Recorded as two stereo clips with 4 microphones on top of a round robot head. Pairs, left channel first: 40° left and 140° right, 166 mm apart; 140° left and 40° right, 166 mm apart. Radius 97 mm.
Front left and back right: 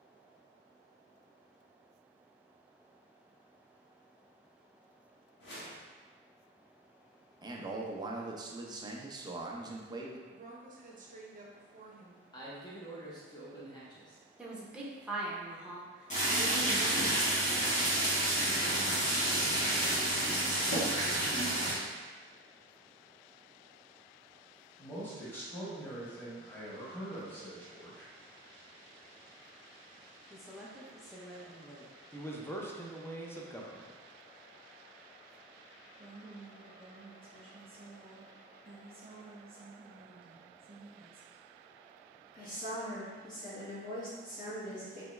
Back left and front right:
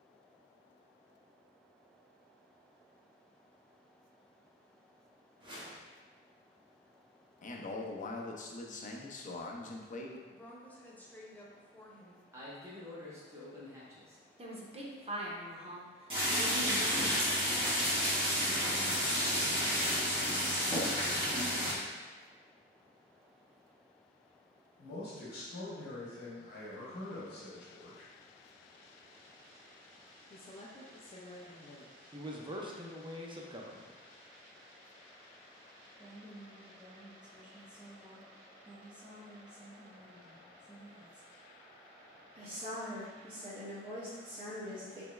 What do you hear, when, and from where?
5.4 s a whoosh: 25° left, 1.0 m
7.4 s a man speaking: 160° left, 0.6 m
10.3 s a woman speaking: 140° right, 0.9 m
12.3 s a man speaking: 10° left, 0.8 m
14.4 s a woman speaking: 60° right, 0.8 m
16.1 s boiling: 10° left, 1.6 m
20.7 s tapping: 60° left, 1.5 m
24.8 s a man speaking: 120° left, 1.4 m
30.3 s a woman speaking: 130° left, 0.6 m
32.1 s a man speaking: 25° right, 0.6 m
36.0 s a woman speaking: 120° right, 1.1 m
42.4 s a woman speaking: 15° left, 1.7 m